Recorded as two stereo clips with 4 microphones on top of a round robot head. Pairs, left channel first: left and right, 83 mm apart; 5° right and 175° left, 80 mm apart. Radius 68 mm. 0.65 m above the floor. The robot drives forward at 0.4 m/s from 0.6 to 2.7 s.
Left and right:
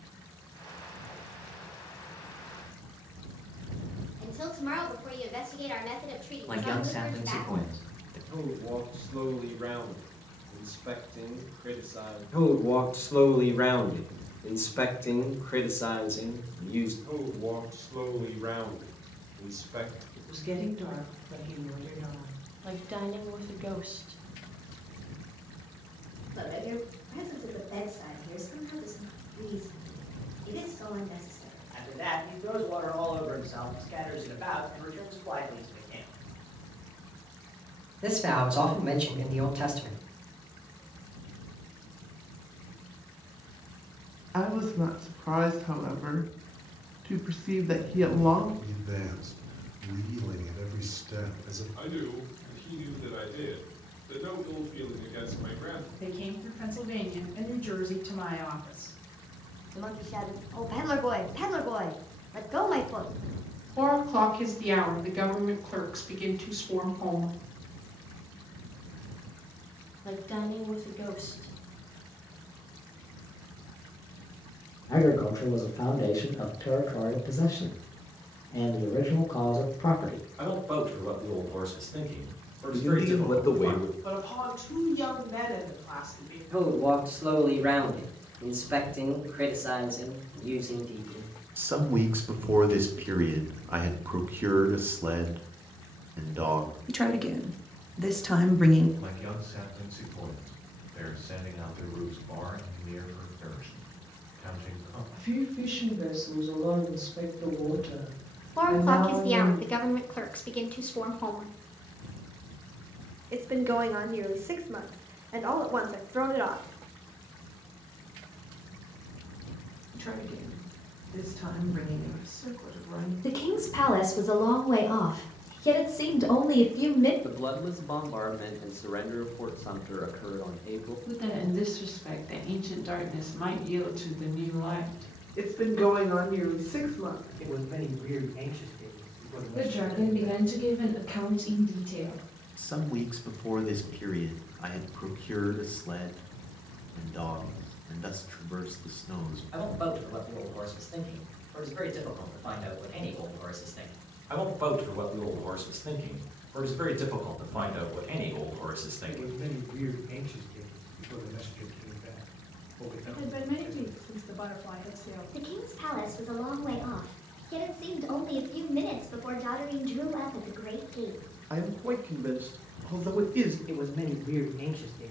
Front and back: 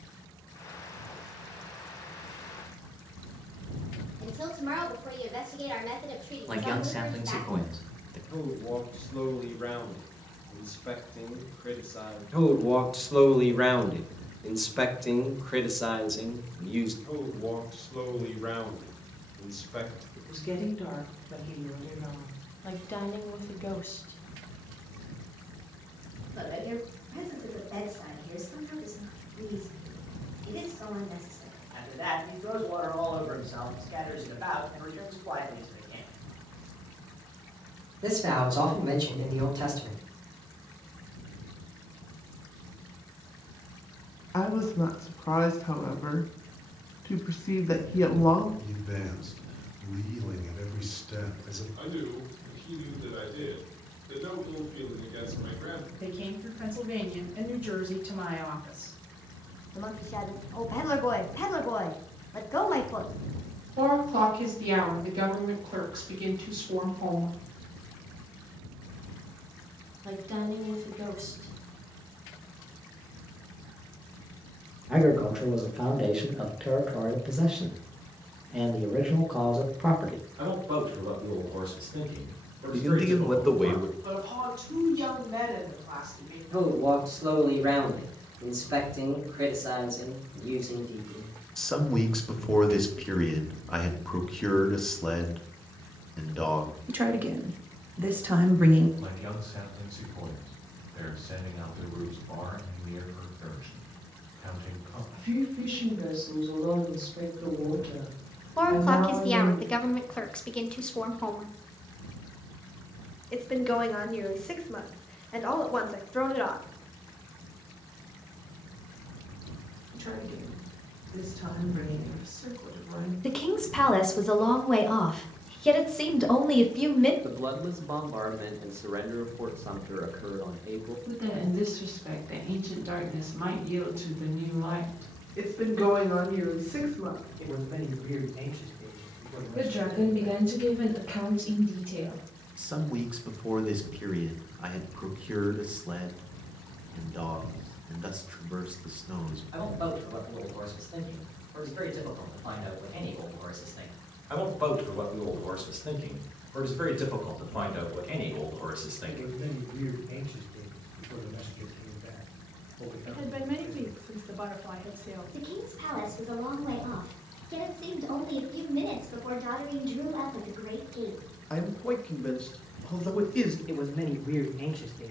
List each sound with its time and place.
4.2 s a woman speaking: 165° left, 1.5 m
6.5 s a man speaking: 110° left, 0.7 m
8.3 s a man speaking: 55° right, 0.6 m
12.3 s a man speaking: 85° left, 0.6 m
17.0 s a man speaking: 100° right, 0.9 m
20.2 s a woman speaking: 40° right, 1.1 m
22.6 s a woman speaking: 35° right, 0.5 m
26.4 s a woman speaking: 135° left, 1.8 m
31.7 s a man speaking: 155° left, 2 m
38.0 s a man speaking: 165° right, 1.2 m
44.3 s a woman speaking: 20° right, 0.6 m
48.6 s a man speaking: 100° right, 0.7 m
51.8 s a man speaking: 150° left, 1.8 m
56.0 s a woman speaking: 135° left, 1.2 m
59.8 s a woman speaking: straight ahead, 0.6 m
63.8 s a woman speaking: straight behind, 2.0 m
70.0 s a woman speaking: 140° left, 1.2 m
74.9 s a man speaking: 95° left, 0.6 m
80.4 s a man speaking: straight behind, 1.9 m
82.7 s a man speaking: 85° left, 0.6 m
84.0 s a woman speaking: 140° left, 1.8 m
86.5 s a man speaking: 155° right, 1.7 m
91.6 s a man speaking: 85° right, 0.5 m
96.9 s a woman speaking: 175° left, 0.6 m
99.0 s a man speaking: 145° left, 1.9 m
105.1 s a woman speaking: 160° right, 1.3 m
108.6 s a woman speaking: 50° left, 0.5 m
113.3 s a woman speaking: 85° right, 0.5 m
119.9 s a woman speaking: 155° left, 1.8 m
123.2 s a woman speaking: 75° left, 0.6 m
127.2 s a man speaking: 135° left, 0.6 m
131.1 s a woman speaking: 160° left, 1.2 m
135.4 s a woman speaking: 145° left, 1.5 m
137.4 s a man speaking: 160° left, 2 m
139.6 s a woman speaking: 140° left, 1.2 m
142.6 s a man speaking: 130° left, 0.6 m
149.5 s a man speaking: straight behind, 2 m
154.3 s a man speaking: 130° right, 1.1 m
159.1 s a man speaking: 175° left, 1.4 m
163.1 s a woman speaking: 115° left, 0.7 m
165.3 s a woman speaking: 155° left, 1.6 m
171.5 s a man speaking: 70° right, 0.5 m
173.7 s a man speaking: 60° left, 1.0 m